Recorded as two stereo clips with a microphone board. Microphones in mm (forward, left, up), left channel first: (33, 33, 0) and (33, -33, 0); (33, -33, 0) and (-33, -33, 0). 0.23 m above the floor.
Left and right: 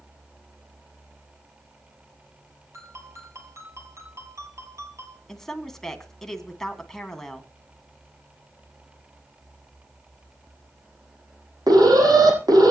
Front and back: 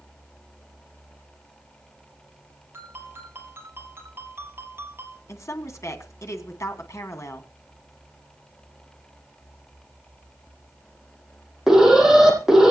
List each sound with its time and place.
2.7 s a ringtone: 125° right, 3.5 m
5.3 s a woman speaking: 10° left, 2.5 m
11.7 s an alarm: 95° right, 5.5 m